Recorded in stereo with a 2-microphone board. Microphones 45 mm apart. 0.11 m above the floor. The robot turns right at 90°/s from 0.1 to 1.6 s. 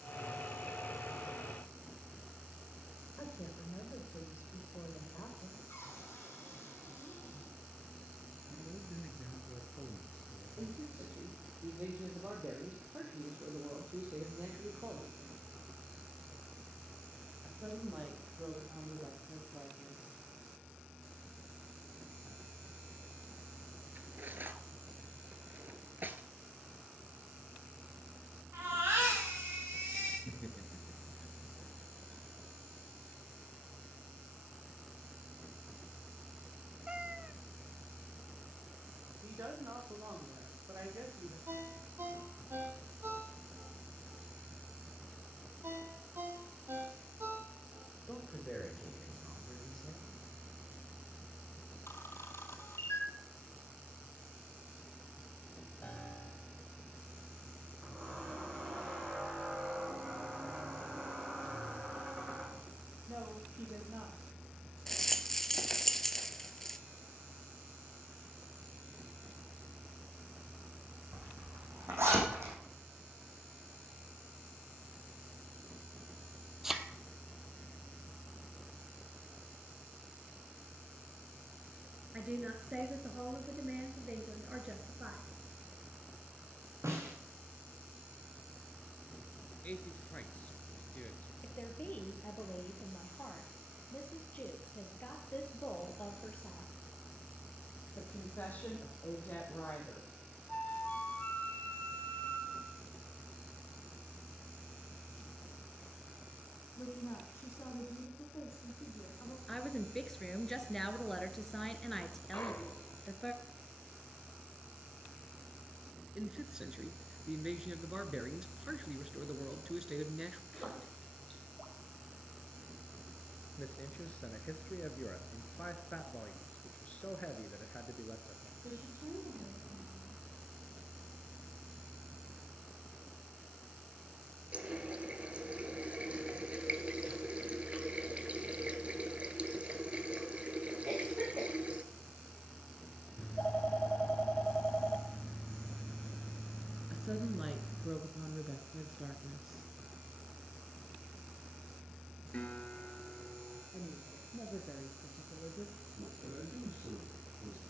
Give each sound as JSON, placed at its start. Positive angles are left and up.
{"t": 3.2, "sound": "a woman speaking", "side_deg": 70, "distance_m": 3.5}
{"t": 5.7, "sound": "a cupboard door", "side_deg": 70, "distance_m": 3.5}
{"t": 8.5, "sound": "a man speaking", "side_deg": 15, "distance_m": 1.8}
{"t": 10.6, "sound": "a man speaking", "side_deg": -35, "distance_m": 2.5}
{"t": 17.4, "sound": "a woman speaking", "side_deg": -30, "distance_m": 4.5}
{"t": 23.9, "sound": "cutlery clinking", "side_deg": -45, "distance_m": 1.0}
{"t": 28.5, "sound": "a baby crying", "side_deg": -75, "distance_m": 8.5}
{"t": 30.3, "sound": "laughter", "side_deg": 15, "distance_m": 1.7}
{"t": 36.9, "sound": "a cat meowing", "side_deg": -25, "distance_m": 0.6}
{"t": 39.2, "sound": "a woman speaking", "side_deg": -75, "distance_m": 4.5}
{"t": 41.5, "sound": "a ringtone", "side_deg": -60, "distance_m": 2.5}
{"t": 48.1, "sound": "a man speaking", "side_deg": 10, "distance_m": 5.0}
{"t": 51.9, "sound": "a camera shutter", "side_deg": 65, "distance_m": 1.3}
{"t": 55.8, "sound": "a piano", "side_deg": 35, "distance_m": 3.5}
{"t": 57.8, "sound": "a squeak", "side_deg": -15, "distance_m": 4.5}
{"t": 63.1, "sound": "a woman speaking", "side_deg": -40, "distance_m": 3.5}
{"t": 64.9, "sound": "a rattle", "side_deg": 10, "distance_m": 0.6}
{"t": 71.1, "sound": "a zipper", "side_deg": -65, "distance_m": 6.0}
{"t": 76.6, "sound": "a thud", "side_deg": -5, "distance_m": 1.5}
{"t": 82.1, "sound": "a woman speaking", "side_deg": -25, "distance_m": 1.6}
{"t": 86.8, "sound": "a snare drum", "side_deg": -80, "distance_m": 6.5}
{"t": 89.6, "sound": "a man speaking", "side_deg": 35, "distance_m": 1.5}
{"t": 91.4, "sound": "a woman speaking", "side_deg": 35, "distance_m": 2.5}
{"t": 98.0, "sound": "a woman speaking", "side_deg": 40, "distance_m": 4.0}
{"t": 100.5, "sound": "a flute", "side_deg": 35, "distance_m": 1.9}
{"t": 106.8, "sound": "a woman speaking", "side_deg": 60, "distance_m": 5.0}
{"t": 109.5, "sound": "a woman speaking", "side_deg": 5, "distance_m": 1.4}
{"t": 112.3, "sound": "a clunk", "side_deg": 60, "distance_m": 3.0}
{"t": 116.2, "sound": "a man speaking", "side_deg": -15, "distance_m": 1.2}
{"t": 120.5, "sound": "a splash", "side_deg": 0, "distance_m": 6.5}
{"t": 123.6, "sound": "a man speaking", "side_deg": 30, "distance_m": 1.3}
{"t": 128.6, "sound": "a woman speaking", "side_deg": -65, "distance_m": 3.5}
{"t": 134.5, "sound": "a running tap", "side_deg": -30, "distance_m": 1.2}
{"t": 140.8, "sound": "a cough", "side_deg": -30, "distance_m": 8.0}
{"t": 143.2, "sound": "a phone ringing", "side_deg": 25, "distance_m": 0.7}
{"t": 146.9, "sound": "a woman speaking", "side_deg": -10, "distance_m": 1.1}
{"t": 152.3, "sound": "a guitar", "side_deg": 30, "distance_m": 1.8}
{"t": 153.7, "sound": "a woman speaking", "side_deg": 15, "distance_m": 1.9}
{"t": 155.9, "sound": "a man speaking", "side_deg": -80, "distance_m": 7.5}